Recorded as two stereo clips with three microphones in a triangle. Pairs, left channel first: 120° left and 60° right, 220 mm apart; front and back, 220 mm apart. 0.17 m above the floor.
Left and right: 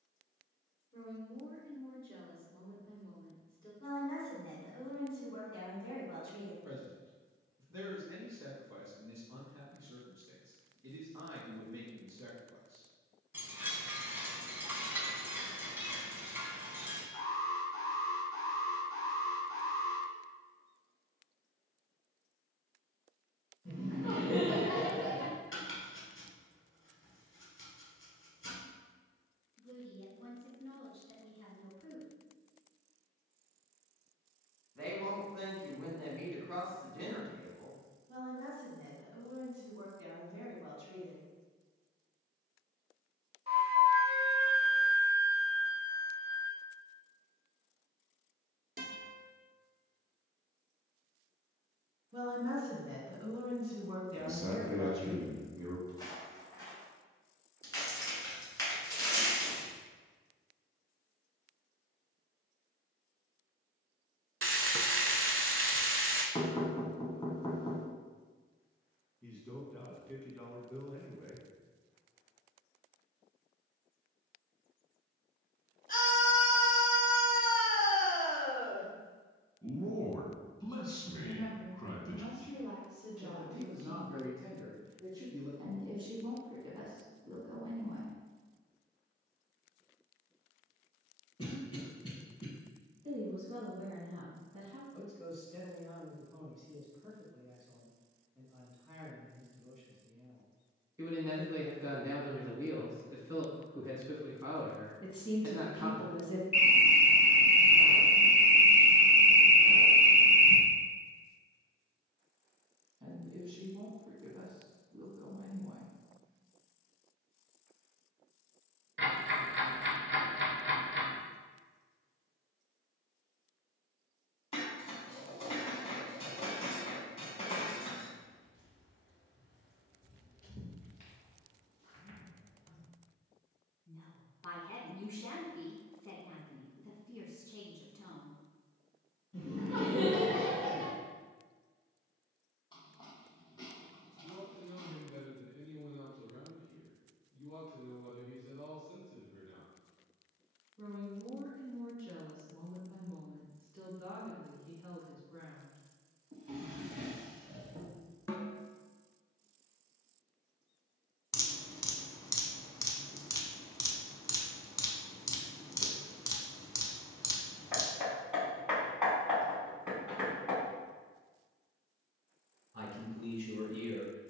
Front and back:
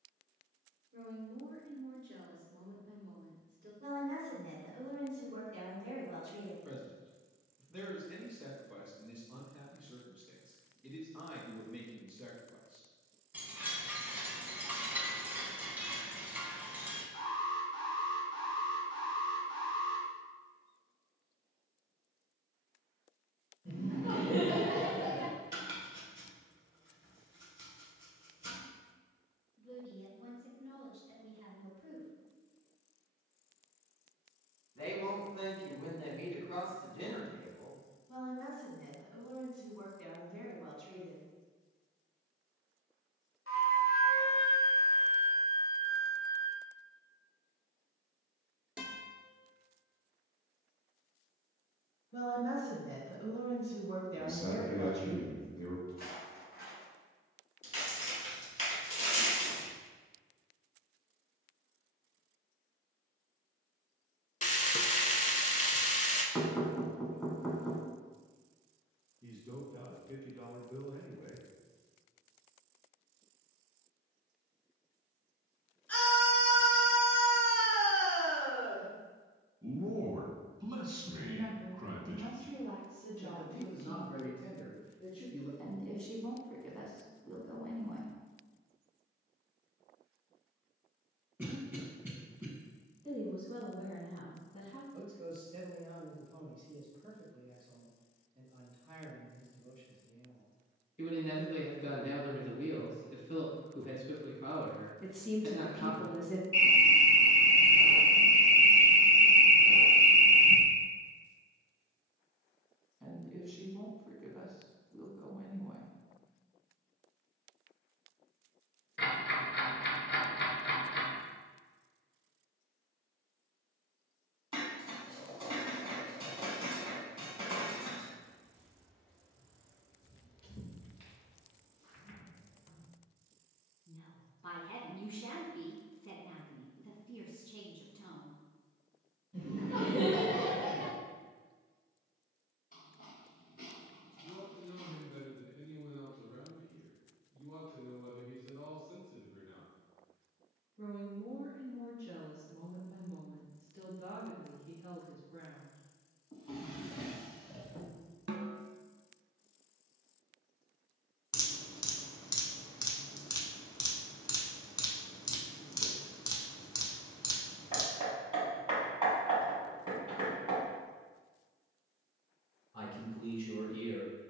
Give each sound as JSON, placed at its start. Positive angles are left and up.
{"t": 0.9, "sound": "a woman speaking", "azimuth_deg": 175, "distance_m": 1.7}
{"t": 3.8, "sound": "a woman speaking", "azimuth_deg": 160, "distance_m": 1.8}
{"t": 6.6, "sound": "a man speaking", "azimuth_deg": -105, "distance_m": 1.0}
{"t": 13.3, "sound": "a chime", "azimuth_deg": -115, "distance_m": 0.7}
{"t": 17.1, "sound": "an alarm", "azimuth_deg": 55, "distance_m": 0.9}
{"t": 23.6, "sound": "laughter", "azimuth_deg": 155, "distance_m": 1.6}
{"t": 25.5, "sound": "chopping", "azimuth_deg": 105, "distance_m": 1.3}
{"t": 29.6, "sound": "a woman speaking", "azimuth_deg": 155, "distance_m": 1.9}
{"t": 34.8, "sound": "a woman speaking", "azimuth_deg": 35, "distance_m": 1.7}
{"t": 38.1, "sound": "a woman speaking", "azimuth_deg": 85, "distance_m": 1.8}
{"t": 43.5, "sound": "a flute", "azimuth_deg": 5, "distance_m": 1.0}
{"t": 48.8, "sound": "a guitar", "azimuth_deg": -95, "distance_m": 1.1}
{"t": 52.1, "sound": "a woman speaking", "azimuth_deg": 5, "distance_m": 1.9}
{"t": 54.1, "sound": "a man speaking", "azimuth_deg": -20, "distance_m": 1.1}
{"t": 55.9, "sound": "footsteps", "azimuth_deg": 45, "distance_m": 1.7}
{"t": 57.6, "sound": "a crack", "azimuth_deg": 45, "distance_m": 1.8}
{"t": 64.4, "sound": "frying", "azimuth_deg": -55, "distance_m": 0.5}
{"t": 66.3, "sound": "knocking", "azimuth_deg": 85, "distance_m": 0.8}
{"t": 69.2, "sound": "a man speaking", "azimuth_deg": -170, "distance_m": 1.1}
{"t": 75.9, "sound": "a scream", "azimuth_deg": 80, "distance_m": 1.8}
{"t": 79.6, "sound": "a man speaking", "azimuth_deg": 155, "distance_m": 1.1}
{"t": 81.2, "sound": "a woman speaking", "azimuth_deg": 30, "distance_m": 1.9}
{"t": 83.2, "sound": "a man speaking", "azimuth_deg": -15, "distance_m": 1.2}
{"t": 85.6, "sound": "a woman speaking", "azimuth_deg": -80, "distance_m": 1.2}
{"t": 91.4, "sound": "a cough", "azimuth_deg": 115, "distance_m": 1.0}
{"t": 93.0, "sound": "a woman speaking", "azimuth_deg": -30, "distance_m": 1.7}
{"t": 94.9, "sound": "a man speaking", "azimuth_deg": -150, "distance_m": 1.1}
{"t": 101.0, "sound": "a man speaking", "azimuth_deg": 5, "distance_m": 1.6}
{"t": 105.0, "sound": "a woman speaking", "azimuth_deg": 90, "distance_m": 1.1}
{"t": 106.5, "sound": "an alarm", "azimuth_deg": -140, "distance_m": 1.5}
{"t": 113.0, "sound": "a woman speaking", "azimuth_deg": -95, "distance_m": 1.1}
{"t": 119.0, "sound": "ticking", "azimuth_deg": -35, "distance_m": 1.0}
{"t": 124.5, "sound": "dishes clattering", "azimuth_deg": 145, "distance_m": 1.1}
{"t": 128.2, "sound": "footsteps", "azimuth_deg": 105, "distance_m": 1.1}
{"t": 133.9, "sound": "a woman speaking", "azimuth_deg": 50, "distance_m": 1.4}
{"t": 139.3, "sound": "laughter", "azimuth_deg": 155, "distance_m": 1.9}
{"t": 142.7, "sound": "footsteps", "azimuth_deg": 50, "distance_m": 1.4}
{"t": 144.2, "sound": "a man speaking", "azimuth_deg": 130, "distance_m": 1.4}
{"t": 150.8, "sound": "a woman speaking", "azimuth_deg": 15, "distance_m": 1.7}
{"t": 156.3, "sound": "a drawer", "azimuth_deg": -50, "distance_m": 0.8}
{"t": 158.3, "sound": "a snare drum", "azimuth_deg": -165, "distance_m": 0.5}
{"t": 161.3, "sound": "dripping", "azimuth_deg": 55, "distance_m": 0.5}
{"t": 167.7, "sound": "hammering", "azimuth_deg": -140, "distance_m": 1.2}
{"t": 172.7, "sound": "a man speaking", "azimuth_deg": -45, "distance_m": 1.4}